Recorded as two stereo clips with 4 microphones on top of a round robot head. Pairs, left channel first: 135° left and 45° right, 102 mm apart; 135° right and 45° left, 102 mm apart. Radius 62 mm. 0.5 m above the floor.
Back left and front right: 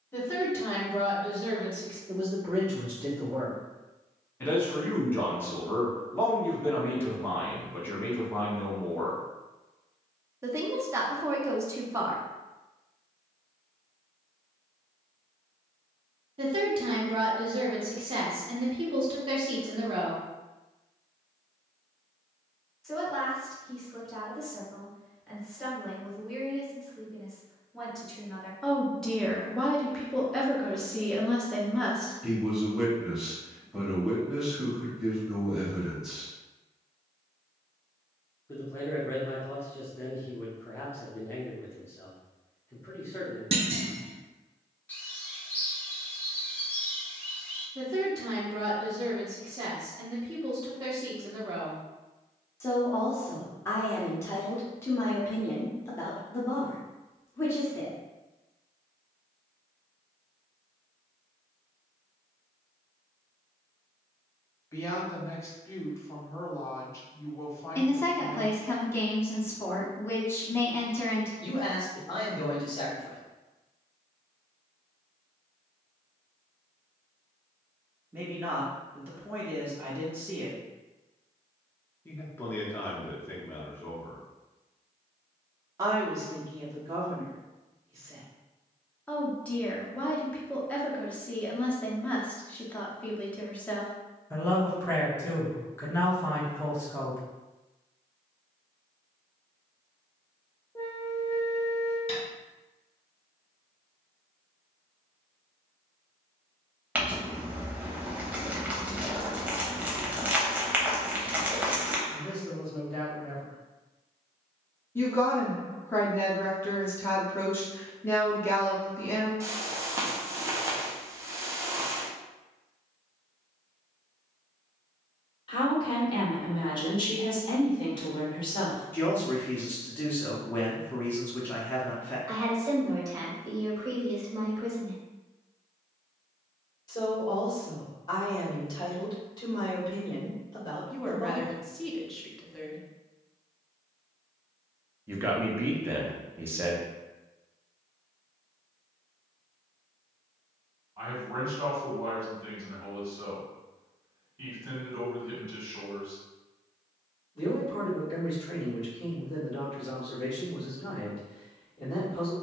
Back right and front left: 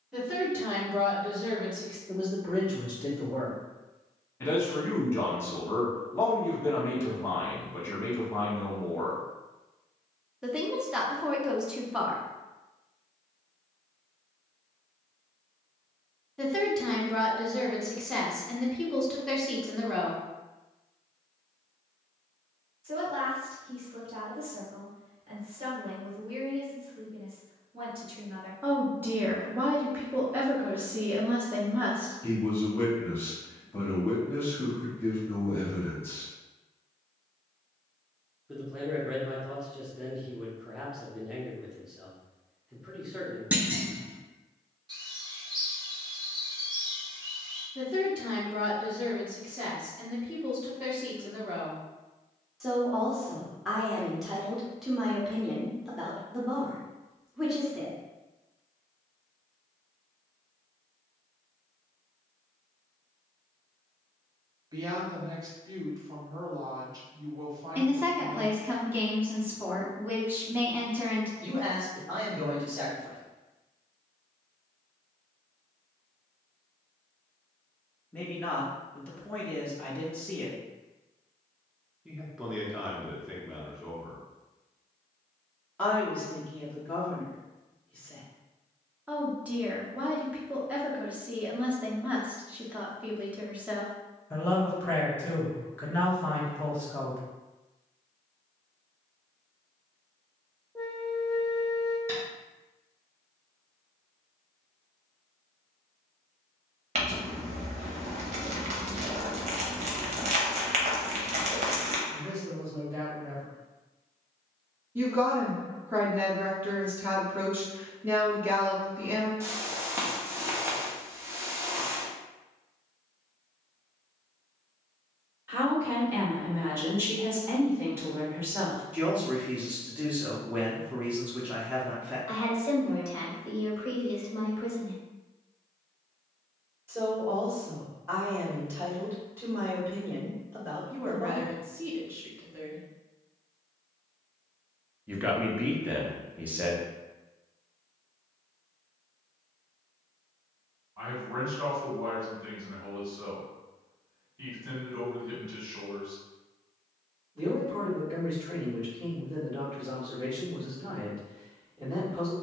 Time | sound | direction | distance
0.1 | a woman speaking | 120° left | 1.3 m
2.1 | a man speaking | 5° right | 1.3 m
4.4 | a man speaking | 175° right | 1.1 m
10.4 | a woman speaking | 30° right | 0.7 m
16.4 | a woman speaking | 50° right | 1.0 m
22.8 | a woman speaking | 50° left | 1.7 m
28.6 | a woman speaking | 55° left | 0.7 m
32.2 | a man speaking | 120° right | 1.1 m
38.5 | a man speaking | 120° left | 0.7 m
43.5 | a clunk | 30° right | 0.6 m
44.9 | a bird | 70° left | 1.0 m
47.8 | a woman speaking | 20° right | 1.0 m
52.6 | a woman speaking | 130° left | 0.8 m
64.7 | a woman speaking | 80° left | 1.0 m
67.8 | a woman speaking | 95° left | 0.8 m
71.4 | a man speaking | 120° left | 1.8 m
78.1 | a man speaking | 80° right | 0.8 m
82.0 | a man speaking | 120° left | 0.6 m
85.8 | a woman speaking | 60° right | 0.9 m
89.1 | a woman speaking | 90° left | 0.7 m
94.3 | a man speaking | 165° left | 1.5 m
100.8 | a flute | 150° left | 0.9 m
102.1 | tapping | 110° left | 1.6 m
107.0 | crumpling | 30° left | 0.6 m
112.1 | a man speaking | 60° left | 1.3 m
115.0 | a woman speaking | 90° left | 0.8 m
119.4 | a whoosh | 5° right | 0.7 m
125.5 | a woman speaking | 110° left | 1.4 m
128.9 | a man speaking | 95° left | 0.7 m
132.3 | a woman speaking | 85° right | 1.1 m
136.9 | a woman speaking | 105° left | 1.8 m
140.9 | a woman speaking | 50° left | 0.7 m
145.1 | a man speaking | 10° right | 0.7 m
151.0 | a man speaking | 5° left | 1.9 m
157.3 | a man speaking | 95° left | 1.7 m